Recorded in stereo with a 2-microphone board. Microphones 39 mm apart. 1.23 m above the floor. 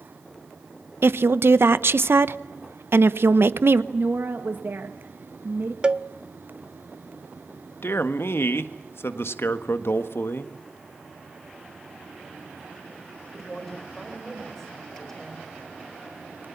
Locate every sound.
1.0 s a woman speaking: 80° right, 0.9 m
3.9 s a woman speaking: 60° right (ahead or behind), 1.6 m
5.8 s a cowbell: 25° right (ahead or behind), 0.7 m
7.8 s a man speaking: 85° left, 1.4 m
13.3 s a woman speaking: 10° left (ahead or behind), 4.5 m